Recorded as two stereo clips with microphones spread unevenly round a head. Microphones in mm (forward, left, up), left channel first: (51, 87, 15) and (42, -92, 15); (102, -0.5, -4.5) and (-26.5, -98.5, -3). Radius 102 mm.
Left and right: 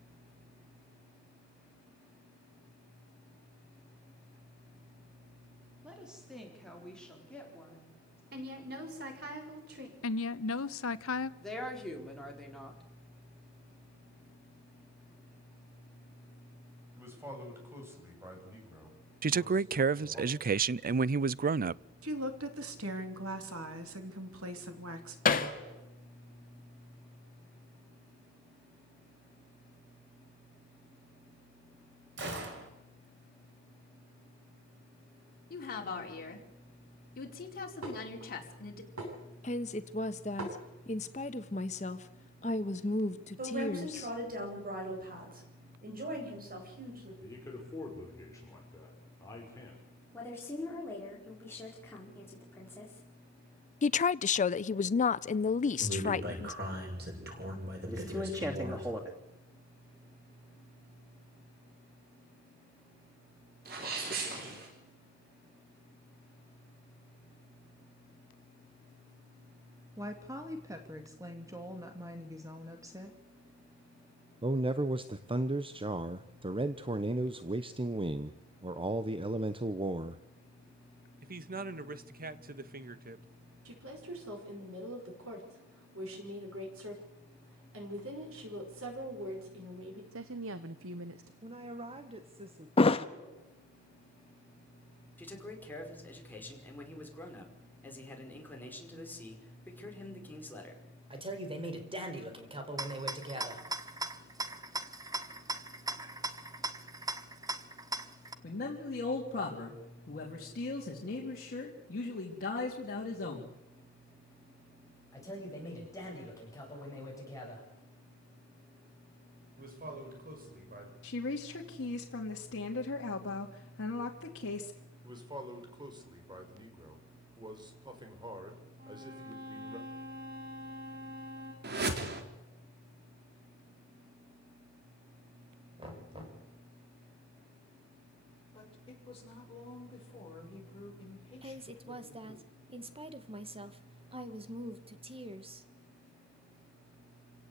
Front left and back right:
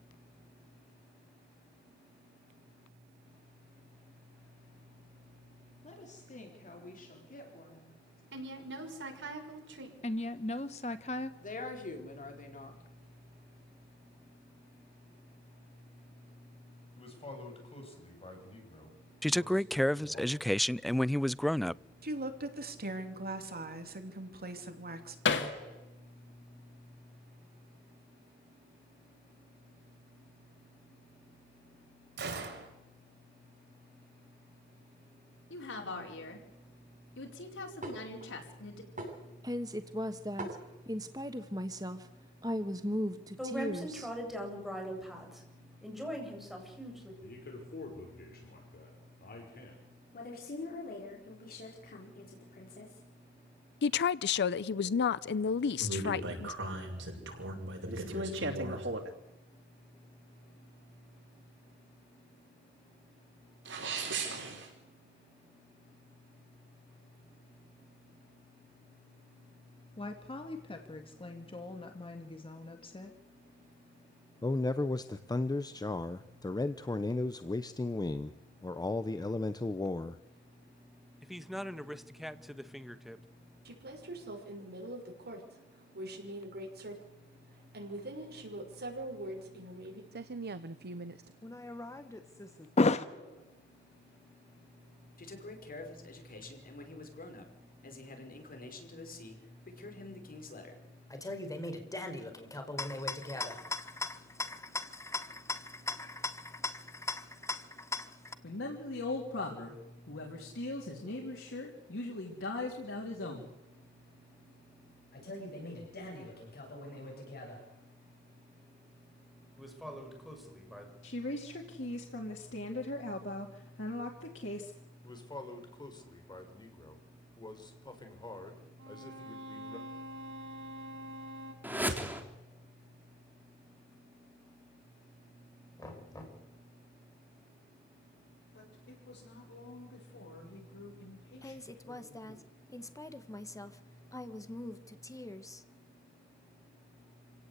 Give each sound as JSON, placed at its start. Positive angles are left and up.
{"t": 5.8, "sound": "a woman speaking", "azimuth_deg": -10, "distance_m": 3.5}
{"t": 8.3, "sound": "a woman speaking", "azimuth_deg": -140, "distance_m": 6.0}
{"t": 10.0, "sound": "a woman speaking", "azimuth_deg": 100, "distance_m": 1.0}
{"t": 11.4, "sound": "a woman speaking", "azimuth_deg": 0, "distance_m": 5.0}
{"t": 17.0, "sound": "a man speaking", "azimuth_deg": -15, "distance_m": 8.0}
{"t": 19.2, "sound": "a man speaking", "azimuth_deg": -50, "distance_m": 0.5}
{"t": 22.0, "sound": "a woman speaking", "azimuth_deg": -115, "distance_m": 3.0}
{"t": 25.2, "sound": "hammering", "azimuth_deg": 45, "distance_m": 2.5}
{"t": 32.2, "sound": "a gunshot", "azimuth_deg": -135, "distance_m": 4.0}
{"t": 35.5, "sound": "a woman speaking", "azimuth_deg": 50, "distance_m": 4.5}
{"t": 37.8, "sound": "dishes clattering", "azimuth_deg": -100, "distance_m": 8.0}
{"t": 39.4, "sound": "a woman speaking", "azimuth_deg": 145, "distance_m": 1.3}
{"t": 43.4, "sound": "a woman speaking", "azimuth_deg": -55, "distance_m": 8.5}
{"t": 47.2, "sound": "a man speaking", "azimuth_deg": 15, "distance_m": 6.0}
{"t": 50.1, "sound": "a woman speaking", "azimuth_deg": 10, "distance_m": 5.0}
{"t": 53.8, "sound": "a woman speaking", "azimuth_deg": 40, "distance_m": 0.6}
{"t": 55.8, "sound": "a man speaking", "azimuth_deg": -140, "distance_m": 7.0}
{"t": 57.9, "sound": "a man speaking", "azimuth_deg": -170, "distance_m": 3.0}
{"t": 63.6, "sound": "a sneeze", "azimuth_deg": -145, "distance_m": 4.5}
{"t": 70.0, "sound": "a woman speaking", "azimuth_deg": -20, "distance_m": 2.5}
{"t": 74.4, "sound": "a man speaking", "azimuth_deg": -30, "distance_m": 1.0}
{"t": 81.2, "sound": "a man speaking", "azimuth_deg": -55, "distance_m": 1.6}
{"t": 83.7, "sound": "a woman speaking", "azimuth_deg": -120, "distance_m": 6.0}
{"t": 90.1, "sound": "a woman speaking", "azimuth_deg": -120, "distance_m": 0.9}
{"t": 91.4, "sound": "a woman speaking", "azimuth_deg": -35, "distance_m": 1.8}
{"t": 92.8, "sound": "a thud", "azimuth_deg": 50, "distance_m": 1.0}
{"t": 95.2, "sound": "a man speaking", "azimuth_deg": 5, "distance_m": 5.5}
{"t": 101.1, "sound": "a man speaking", "azimuth_deg": -30, "distance_m": 5.0}
{"t": 102.8, "sound": "a rattle", "azimuth_deg": -30, "distance_m": 1.3}
{"t": 108.4, "sound": "a man speaking", "azimuth_deg": 50, "distance_m": 3.5}
{"t": 115.1, "sound": "a man speaking", "azimuth_deg": 15, "distance_m": 8.0}
{"t": 119.6, "sound": "a man speaking", "azimuth_deg": -55, "distance_m": 6.0}
{"t": 121.0, "sound": "a woman speaking", "azimuth_deg": 65, "distance_m": 2.5}
{"t": 125.0, "sound": "a man speaking", "azimuth_deg": -25, "distance_m": 5.0}
{"t": 128.8, "sound": "a violin", "azimuth_deg": -145, "distance_m": 7.5}
{"t": 131.6, "sound": "a whoosh", "azimuth_deg": -65, "distance_m": 3.5}
{"t": 135.8, "sound": "knocking", "azimuth_deg": -30, "distance_m": 6.5}
{"t": 138.5, "sound": "a woman speaking", "azimuth_deg": 25, "distance_m": 7.5}
{"t": 141.4, "sound": "a woman speaking", "azimuth_deg": -35, "distance_m": 2.0}